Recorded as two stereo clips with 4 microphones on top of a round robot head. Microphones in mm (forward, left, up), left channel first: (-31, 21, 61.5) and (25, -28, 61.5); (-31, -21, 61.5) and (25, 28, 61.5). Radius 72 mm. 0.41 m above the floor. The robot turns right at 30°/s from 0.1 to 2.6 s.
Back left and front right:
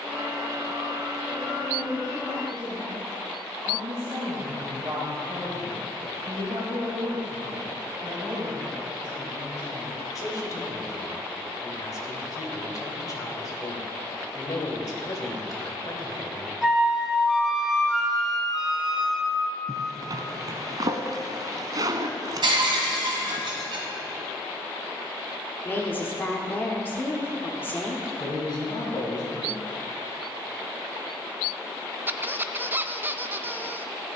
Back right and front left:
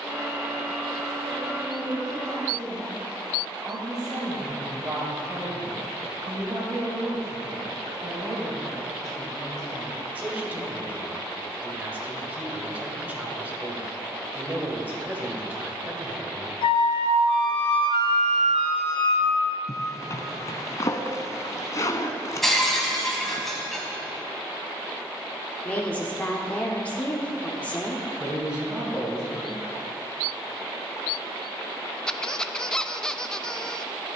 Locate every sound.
1.7 s a woman speaking: 30° left, 4 m; by 2.9 s 60° left, 4 m
3.6 s a woman speaking: 10° right, 2.5 m
10.2 s a man speaking: 105° left, 2 m
16.6 s a flute: 125° right, 1.0 m
19.7 s a zipper: 85° right, 0.7 m
22.4 s breaking glass: 50° right, 2 m
25.6 s a woman speaking: 170° left, 1.3 m
28.2 s a man speaking: 120° left, 3.5 m
32.1 s a squeak: 70° right, 0.5 m